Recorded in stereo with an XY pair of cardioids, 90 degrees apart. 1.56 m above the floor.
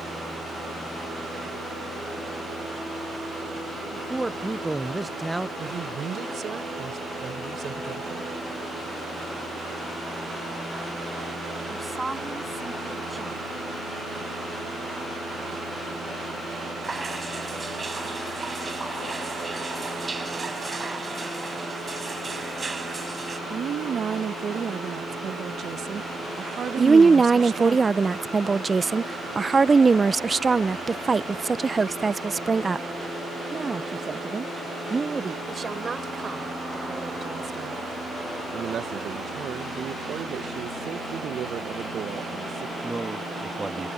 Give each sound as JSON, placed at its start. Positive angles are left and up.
{"t": 3.9, "sound": "a man speaking", "azimuth_deg": -10}
{"t": 5.6, "sound": "a man speaking", "azimuth_deg": -50}
{"t": 11.7, "sound": "a woman speaking", "azimuth_deg": -10}
{"t": 16.8, "sound": "dripping", "azimuth_deg": -25}
{"t": 23.5, "sound": "a woman speaking", "azimuth_deg": -55}
{"t": 26.8, "sound": "a woman speaking", "azimuth_deg": -25}
{"t": 33.5, "sound": "a woman speaking", "azimuth_deg": -25}
{"t": 35.5, "sound": "a woman speaking", "azimuth_deg": -35}
{"t": 38.5, "sound": "a man speaking", "azimuth_deg": -60}
{"t": 42.8, "sound": "a man speaking", "azimuth_deg": -25}